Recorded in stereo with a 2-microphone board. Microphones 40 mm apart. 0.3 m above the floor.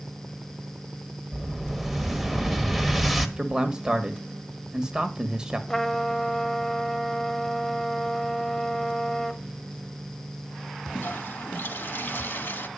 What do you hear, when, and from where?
1.3 s an explosion: centre (ahead or behind), 1.1 m
3.4 s a man speaking: 20° right (ahead or behind), 1.1 m
5.7 s a trumpet: 5° left (ahead or behind), 0.6 m
10.9 s a toilet flushing: 65° left (ahead or behind), 1.4 m